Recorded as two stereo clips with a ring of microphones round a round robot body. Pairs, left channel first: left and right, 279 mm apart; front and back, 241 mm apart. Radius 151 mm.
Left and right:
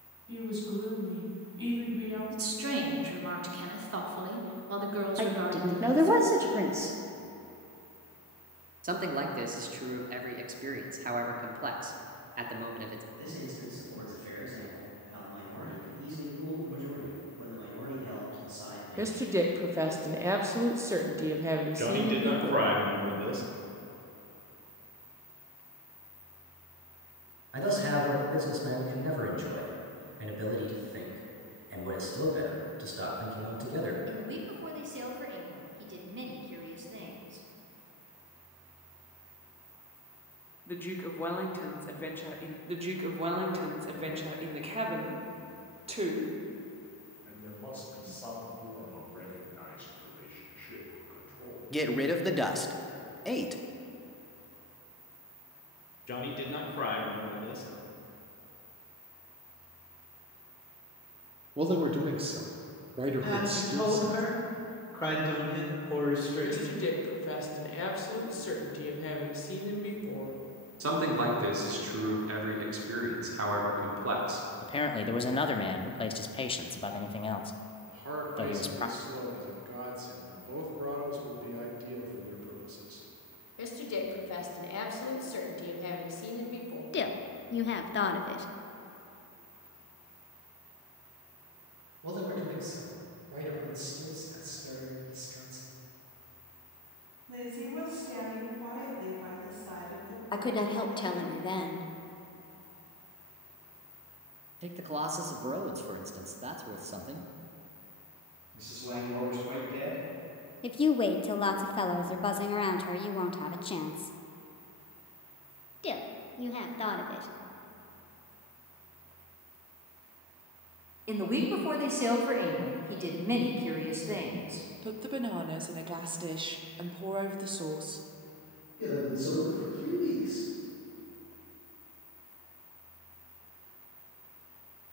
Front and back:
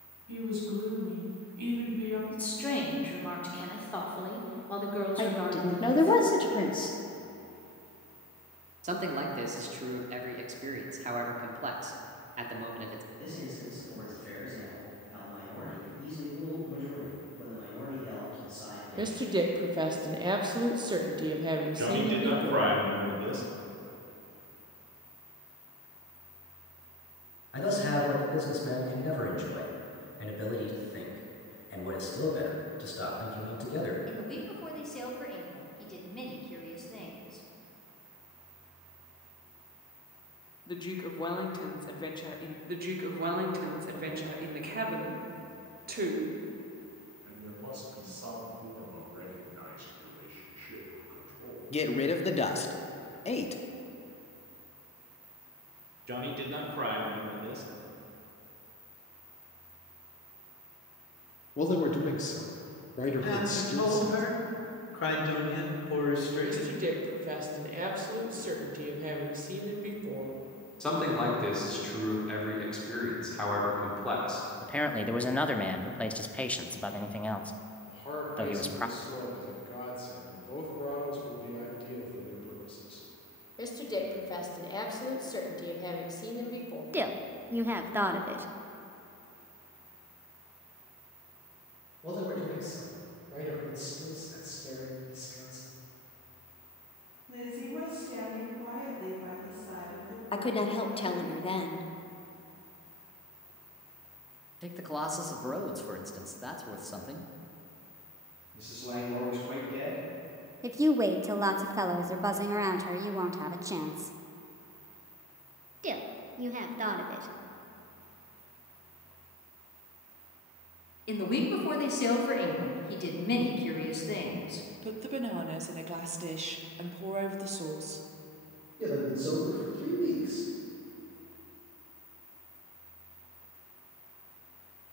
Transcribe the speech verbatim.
He was gloomy, even beyond. It's strange, remarked Kenneth thoughtfully, while the girls I regarded didn't know there was such a prince. Something like this is true of every experience, however complex, at the moment of its... This instance supports a fair example how a minority could easily rule the majority when the minority held to the side. Mister Dick professed an absolute certainty of having Johnny seen... Johnny did not cry when he heard this. I thus have what a businessman can never enjoy, an ability to think, and what is still better, to stop thinking altogether. In the week before they sailed for England, he did many curious things. The Duke of Wellington's adventure in the Duke of Wellington's adventure in the cabin, two. And there must be some form of recognized relationship control. Get rid of the dust, eight. Johnny did not cry when he heard this. While they were doing so, Ryder had told her, cried Duncan, horror stricken. Mister Dick professed an absolute certainty of having seen it before. Something like this is true of every experience, however complex. Apparently, there was another man who placed his patience above anything else, Heart though he was proud. Both brothers will be ideal for their purposes. Mister Dick professed an absolute certainty of having seen it before. Still, you have thought of it. While they were doing so, Ryder had still sat staring at Wisconsin. Lizzie was standing quietly by the side of the... I could not help telling her then. Take the Colossus of Rhodes, for instance. That's worth something. Missus Langmore was quite dead. If you wait till lots of fellows are buzzing around her, you won't have a chance. Still, you have thought of it. In the week before they sailed for England, he did many curious things. Put the bananas in a glass dish and pour over the sauce. It had been sober for three weeks.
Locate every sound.
0.3 s a woman speaking: 165° right, 3.5 m
2.3 s a woman speaking: 80° right, 1.4 m
5.2 s a woman speaking: 25° right, 0.8 m
8.8 s a man speaking: 135° right, 0.9 m
13.1 s a man speaking: 85° right, 2.5 m
19.0 s a woman speaking: 150° right, 0.7 m
21.8 s a man speaking: 145° right, 1.8 m
27.5 s a man speaking: 50° right, 2.5 m
34.1 s a woman speaking: 85° right, 1.6 m
40.7 s a woman speaking: 25° left, 0.9 m
42.7 s a woman speaking: 150° right, 1.2 m
47.2 s a man speaking: 175° left, 3 m
51.7 s a man speaking: straight ahead, 0.8 m
56.1 s a man speaking: 140° left, 1.3 m
61.6 s a man speaking: 30° right, 0.7 m
63.2 s a man speaking: 15° left, 1.7 m
66.4 s a woman speaking: 130° left, 1.8 m
70.8 s a man speaking: 85° right, 1.6 m
74.6 s a man speaking: 75° left, 0.6 m
77.9 s a man speaking: 65° right, 1.7 m
83.6 s a woman speaking: 70° left, 1.6 m
86.9 s a woman speaking: 100° left, 0.8 m
92.0 s a man speaking: 95° right, 2.5 m
97.3 s a woman speaking: 110° right, 3.5 m
100.3 s a woman speaking: 35° left, 0.9 m
104.6 s a man speaking: 90° right, 0.8 m
108.5 s a man speaking: 125° right, 3.5 m
110.6 s a woman speaking: 120° left, 0.7 m
115.8 s a woman speaking: 145° left, 0.8 m
121.1 s a woman speaking: 10° right, 1.4 m
124.8 s a woman speaking: 145° right, 0.7 m
128.8 s a man speaking: 115° left, 3 m